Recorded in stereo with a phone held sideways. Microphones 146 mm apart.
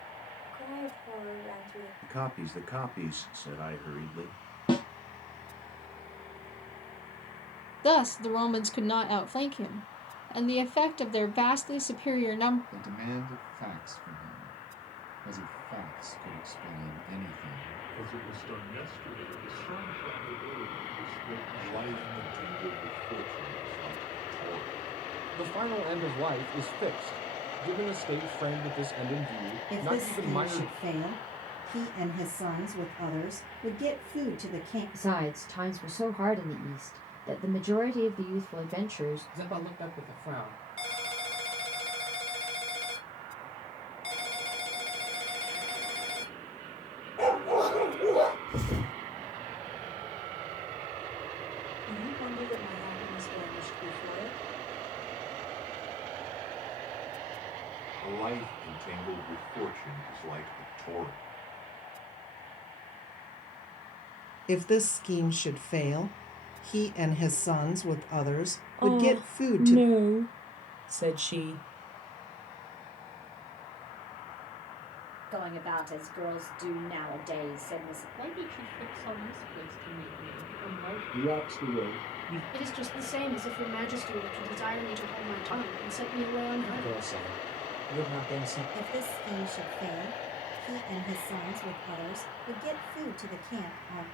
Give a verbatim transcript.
The copies, the copies, said I hurriedly. Thus, the Romans could not outflank him, and the effect of their vastly superior number... The demand of facts from him, as if facts could explain anything. As it was done yesterday, the strong probability was that life attended with fortunes like toil. The final end of life is fixed. Given the state framed with this end in view, if not this even minor... should fail, he and his sons, with others, would get food to the king. Besides, times were so hard in the East that the majority of the youthful adventurers... Zeba looked up with a frown. Do you wonder that my happiness vanished before it? A life entangled with fortune is like a torrent. If this scheme should fail, he and his sons, with others, would oh, get food to... No, said she. Going about as girls do nowadays, said Miss... Why did she fix on this place to meet me? The ox the road. It is just the same as if your majesty were to desire me to hold my tongue and set me away on high. Girl said, you have not been sent. If this scheme should fail, he and his sons, with others, would get food to the camp on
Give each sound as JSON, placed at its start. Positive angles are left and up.
{"t": 0.4, "sound": "a woman speaking", "side_deg": -25, "distance_m": 2.5}
{"t": 2.0, "sound": "a man speaking", "side_deg": -15, "distance_m": 0.9}
{"t": 4.7, "sound": "a snare drum", "side_deg": 30, "distance_m": 0.6}
{"t": 7.8, "sound": "a woman speaking", "side_deg": 40, "distance_m": 0.5}
{"t": 12.7, "sound": "a man speaking", "side_deg": -70, "distance_m": 0.9}
{"t": 17.9, "sound": "a man speaking", "side_deg": -35, "distance_m": 2.5}
{"t": 21.6, "sound": "a man speaking", "side_deg": -60, "distance_m": 1.8}
{"t": 25.4, "sound": "a man speaking", "side_deg": -35, "distance_m": 0.5}
{"t": 29.7, "sound": "a woman speaking", "side_deg": -50, "distance_m": 1.3}
{"t": 34.9, "sound": "a woman speaking", "side_deg": -20, "distance_m": 0.6}
{"t": 39.3, "sound": "a man speaking", "side_deg": -45, "distance_m": 1.1}
{"t": 40.8, "sound": "a ringtone", "side_deg": 40, "distance_m": 1.3}
{"t": 47.2, "sound": "a dog barking", "side_deg": 0, "distance_m": 1.6}
{"t": 48.5, "sound": "a thud", "side_deg": -20, "distance_m": 1.2}
{"t": 51.9, "sound": "a woman speaking", "side_deg": -20, "distance_m": 3.0}
{"t": 58.0, "sound": "a man speaking", "side_deg": -10, "distance_m": 2.5}
{"t": 64.5, "sound": "a woman speaking", "side_deg": 55, "distance_m": 0.6}
{"t": 68.8, "sound": "a woman speaking", "side_deg": -50, "distance_m": 0.6}
{"t": 75.3, "sound": "a woman speaking", "side_deg": -35, "distance_m": 1.8}
{"t": 78.2, "sound": "a woman speaking", "side_deg": -40, "distance_m": 1.7}
{"t": 81.1, "sound": "a man speaking", "side_deg": 5, "distance_m": 1.1}
{"t": 82.5, "sound": "a woman speaking", "side_deg": 0, "distance_m": 1.9}
{"t": 86.7, "sound": "a man speaking", "side_deg": 20, "distance_m": 2.0}
{"t": 88.7, "sound": "a woman speaking", "side_deg": -70, "distance_m": 1.1}